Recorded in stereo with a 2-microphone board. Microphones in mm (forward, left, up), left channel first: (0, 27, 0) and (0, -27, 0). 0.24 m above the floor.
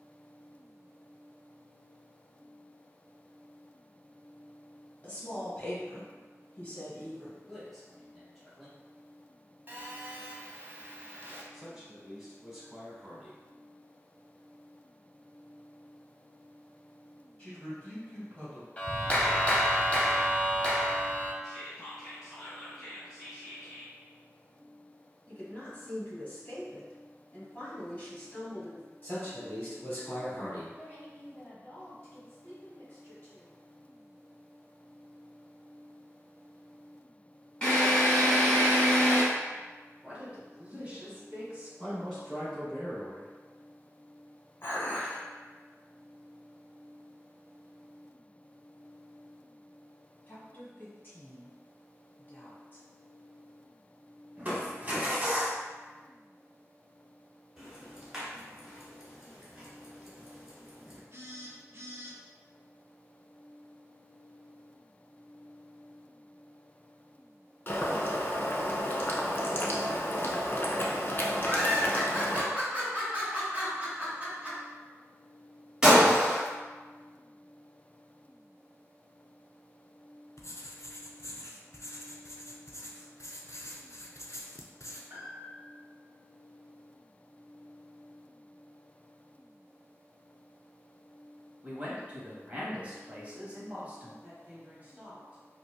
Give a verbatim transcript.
A small paper, he said eagerly. Good, exclaimed Ned, chuckling. Such, at least, was Squire Hardy. She'd rebuke you publicly. He could not seem to escape it, and finally she stumbled and... Such, at least, was Squire Hardy. Even a dog to give sleeping mixture to. What a delicious big spot. I must drive the bear away. Chapter fifteen. Doubt. We went to the grandest places in Boston. That finger stopped.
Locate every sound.
5.0 s a woman speaking: 30° left (ahead or behind), 1.3 m
7.5 s a man speaking: centre (ahead or behind), 1.1 m
9.7 s a phone buzzing: 35° right (ahead or behind), 0.6 m
11.5 s a man speaking: 5° right (ahead or behind), 1.4 m
17.4 s a woman speaking: 25° left (ahead or behind), 1.7 m
18.8 s a clap: 25° left (ahead or behind), 0.7 m
21.4 s whispering: 5° left (ahead or behind), 1.9 m
25.3 s a woman speaking: 30° left (ahead or behind), 1.7 m
29.0 s a man speaking: 30° left (ahead or behind), 1.4 m
30.8 s a woman speaking: 25° left (ahead or behind), 1.7 m
37.6 s a drill: 15° left (ahead or behind), 1.3 m
40.0 s a woman speaking: 25° right (ahead or behind), 1.2 m
41.8 s a man speaking: 15° left (ahead or behind), 2.0 m
44.6 s dishes clattering: 40° left (ahead or behind), 1.4 m
50.3 s a woman speaking: 35° left (ahead or behind), 1.4 m
54.4 s crushing: 25° right (ahead or behind), 1.1 m
57.6 s ticking: 5° right (ahead or behind), 1.2 m
61.1 s a phone buzzing: 55° right (ahead or behind), 0.6 m
67.7 s boiling: 40° left (ahead or behind), 0.6 m
71.4 s laughter: 25° right (ahead or behind), 1.5 m
75.8 s breaking glass: 10° right (ahead or behind), 1.8 m
80.4 s writing: 70° left (ahead or behind), 0.5 m
85.1 s a piano: 40° right (ahead or behind), 1.4 m
91.6 s a man speaking: 25° right (ahead or behind), 1.0 m
94.2 s a woman speaking: 30° right (ahead or behind), 1.1 m